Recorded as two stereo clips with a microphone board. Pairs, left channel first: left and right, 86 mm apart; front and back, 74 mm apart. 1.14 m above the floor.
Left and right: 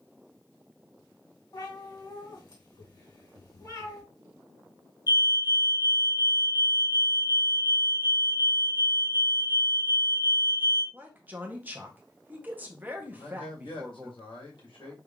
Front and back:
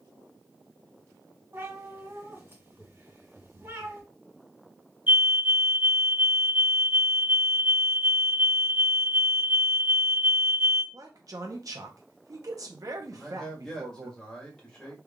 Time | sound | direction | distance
1.5 | a cat meowing | 125° left | 2.5 m
5.1 | a fire alarm | 120° left | 2.5 m
10.9 | a man speaking | 155° right | 0.9 m
13.1 | a man speaking | 80° left | 1.7 m